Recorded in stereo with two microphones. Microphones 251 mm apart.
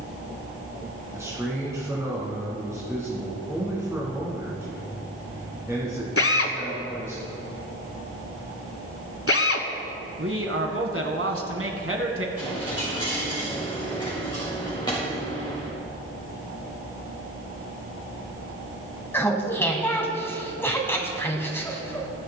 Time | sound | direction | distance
1.1 | a man speaking | 10° right (ahead or behind) | 2.5 m
6.2 | a drill | 60° left (ahead or behind) | 0.9 m
10.2 | a man speaking | 60° right (ahead or behind) | 1.8 m
12.4 | a dropped coin | 15° left (ahead or behind) | 4.5 m
19.1 | laughter | 10° left (ahead or behind) | 2 m